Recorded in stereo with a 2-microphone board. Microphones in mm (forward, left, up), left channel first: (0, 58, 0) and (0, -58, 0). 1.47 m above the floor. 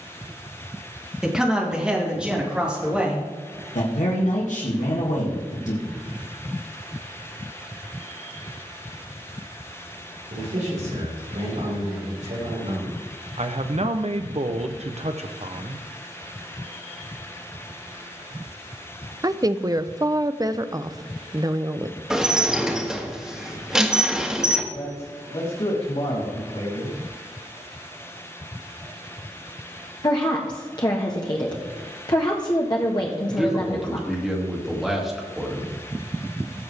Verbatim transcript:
They come out of the head of the gin across the way. That very night she ran away with the Duke. The fishes, sir, ran on in an eternal moan. I have now made bold to touch upon. I think we are far better off knowing only. Let's, let's do it tomorrow, Aquarius. Perhaps, Kara hesitated. Perhaps you had better wait until eleven o'clock. Begin with the last quarter.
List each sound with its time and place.
1.2 s a man speaking: 5° right (ahead or behind), 2.5 m; by 3.3 s 10° right (ahead or behind), 4 m
3.8 s a man speaking: 85° left, 2 m
10.3 s a man speaking: 70° right (ahead or behind), 4.5 m
13.4 s a man speaking: 60° right (ahead or behind), 0.7 m
19.2 s a woman speaking: 30° right (ahead or behind), 0.6 m
22.1 s dishes clattering: 5° right (ahead or behind), 1.6 m
24.7 s a man speaking: 50° left (ahead or behind), 3.5 m
30.0 s a woman speaking: 35° left (ahead or behind), 1.5 m
33.3 s a man speaking: centre (ahead or behind), 2.5 m